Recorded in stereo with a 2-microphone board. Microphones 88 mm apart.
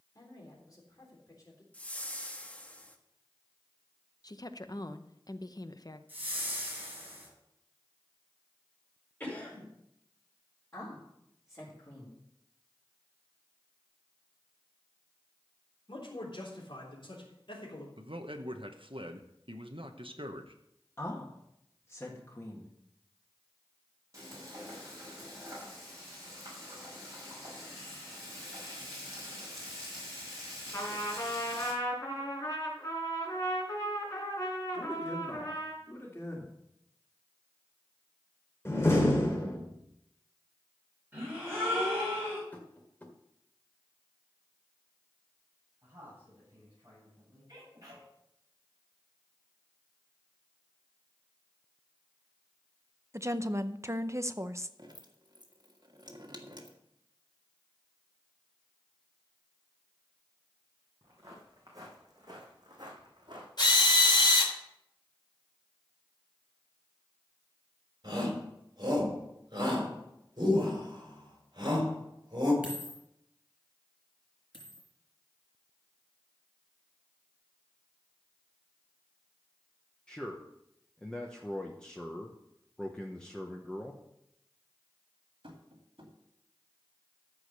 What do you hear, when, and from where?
0.1 s a woman speaking: 45° left (ahead or behind), 3.5 m
1.7 s a whoosh: 15° left (ahead or behind), 1.1 m
4.2 s a woman speaking: 45° left (ahead or behind), 0.8 m
6.1 s a whoosh: 20° right (ahead or behind), 7.5 m
9.2 s a cough: 25° left (ahead or behind), 4.5 m
10.7 s a woman speaking: 40° left (ahead or behind), 4.5 m
15.9 s a man speaking: 65° left (ahead or behind), 3.5 m
18.0 s a man speaking: 75° right (ahead or behind), 1.0 m
21.0 s a woman speaking: 25° left (ahead or behind), 2.0 m
24.1 s frying: 40° right (ahead or behind), 6 m
30.7 s a trumpet: 40° left (ahead or behind), 2.5 m
34.7 s a man speaking: 20° left (ahead or behind), 2.5 m
38.6 s a door slam: 30° left (ahead or behind), 2.5 m
41.1 s a gasp: 25° right (ahead or behind), 5.5 m
42.5 s tapping: 15° left (ahead or behind), 1.8 m
45.8 s a man speaking: 25° right (ahead or behind), 7.5 m
47.5 s a sneeze: 40° right (ahead or behind), 8 m
53.1 s a woman speaking: 35° right (ahead or behind), 0.7 m
54.8 s dripping: 50° right (ahead or behind), 1.6 m
61.0 s footsteps: 35° right (ahead or behind), 3.5 m; by 63.5 s 60° right (ahead or behind), 3.5 m
63.6 s a drill: 55° left (ahead or behind), 3.5 m
68.0 s a shout: 50° right (ahead or behind), 6 m
72.6 s a dropped coin: 15° right (ahead or behind), 5.5 m
74.5 s a dropped coin: 60° left (ahead or behind), 4.5 m
80.1 s a man speaking: 10° left (ahead or behind), 1.0 m
85.4 s tapping: 85° right, 2.5 m